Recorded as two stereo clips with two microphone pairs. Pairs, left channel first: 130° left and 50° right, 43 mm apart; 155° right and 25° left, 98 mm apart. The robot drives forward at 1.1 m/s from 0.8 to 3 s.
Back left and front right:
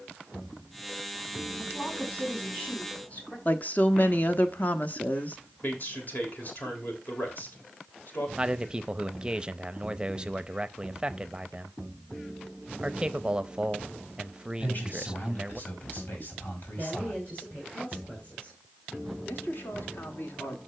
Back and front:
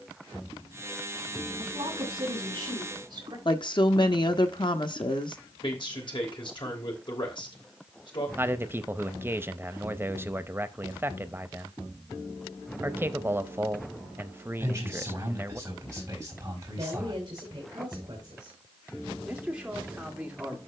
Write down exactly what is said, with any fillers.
A flock of citizen sheep. Like so many other promises. Waits to take his turn with the rest. Neither the people who engage in them, nor those who are directly affected by them, are capable of full and free interest in their work. Then we anticipate consequences. Mister Shaw's copies are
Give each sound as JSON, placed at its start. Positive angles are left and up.
{"t": 1.6, "sound": "a woman speaking", "azimuth_deg": 60, "distance_m": 6.5}
{"t": 3.5, "sound": "a woman speaking", "azimuth_deg": 175, "distance_m": 1.1}
{"t": 5.6, "sound": "a man speaking", "azimuth_deg": 170, "distance_m": 3.0}
{"t": 8.4, "sound": "a man speaking", "azimuth_deg": -10, "distance_m": 0.6}
{"t": 14.6, "sound": "a man speaking", "azimuth_deg": 85, "distance_m": 4.5}
{"t": 16.8, "sound": "a man speaking", "azimuth_deg": 70, "distance_m": 3.5}
{"t": 19.2, "sound": "a man speaking", "azimuth_deg": 105, "distance_m": 2.5}